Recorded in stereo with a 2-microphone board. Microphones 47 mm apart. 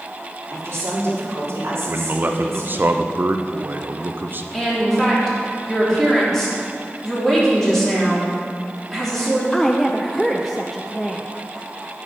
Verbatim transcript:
After some difficulty, I When Maleficent saw the bird boy, a look of... And in fact, your appearance, your waking just now, has a sort of... I never heard of such a thing.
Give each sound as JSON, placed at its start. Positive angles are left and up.
{"t": 0.5, "sound": "a woman speaking", "side_deg": -55, "distance_m": 3.5}
{"t": 1.9, "sound": "a man speaking", "side_deg": -45, "distance_m": 0.6}
{"t": 4.5, "sound": "a woman speaking", "side_deg": 5, "distance_m": 3.5}
{"t": 9.5, "sound": "a woman speaking", "side_deg": 5, "distance_m": 0.5}